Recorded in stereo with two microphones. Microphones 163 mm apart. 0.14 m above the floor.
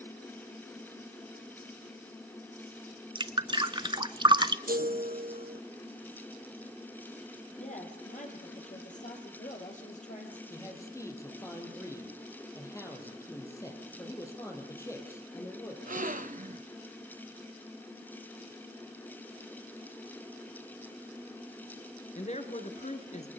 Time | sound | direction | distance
3.1 | dripping | 30° right (ahead or behind) | 0.7 m
4.7 | a chime | 80° right | 1.0 m
7.5 | a woman speaking | 55° left (ahead or behind) | 4.5 m
10.5 | a man speaking | 20° left (ahead or behind) | 5 m
15.9 | a gasp | 65° right (ahead or behind) | 0.6 m
22.1 | a man speaking | 50° left (ahead or behind) | 2 m